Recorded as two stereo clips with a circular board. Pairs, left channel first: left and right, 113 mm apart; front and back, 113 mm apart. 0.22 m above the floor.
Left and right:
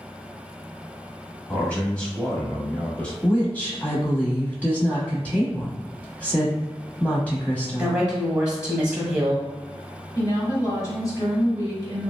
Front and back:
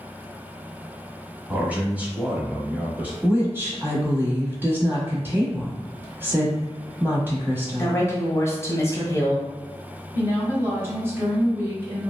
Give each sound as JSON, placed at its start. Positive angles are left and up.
{"t": 1.5, "sound": "a man speaking", "azimuth_deg": 140, "distance_m": 0.9}
{"t": 3.2, "sound": "a woman speaking", "azimuth_deg": 145, "distance_m": 1.1}
{"t": 7.8, "sound": "a woman speaking", "azimuth_deg": -25, "distance_m": 1.1}
{"t": 10.1, "sound": "a woman speaking", "azimuth_deg": 125, "distance_m": 1.4}